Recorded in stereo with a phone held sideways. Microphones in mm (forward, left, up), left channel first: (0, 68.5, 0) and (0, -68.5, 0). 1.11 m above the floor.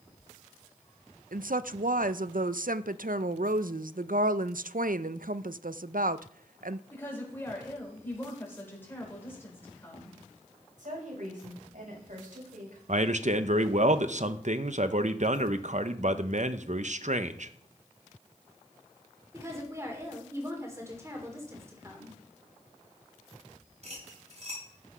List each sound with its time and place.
1.3 s a woman speaking: 85° right, 0.5 m
6.9 s a woman speaking: 15° left (ahead or behind), 5.5 m
10.8 s a woman speaking: 70° right (ahead or behind), 6.5 m
12.9 s a man speaking: 60° right (ahead or behind), 0.8 m
19.3 s a woman speaking: 20° right (ahead or behind), 3.5 m
23.8 s cutlery clinking: 50° right (ahead or behind), 5 m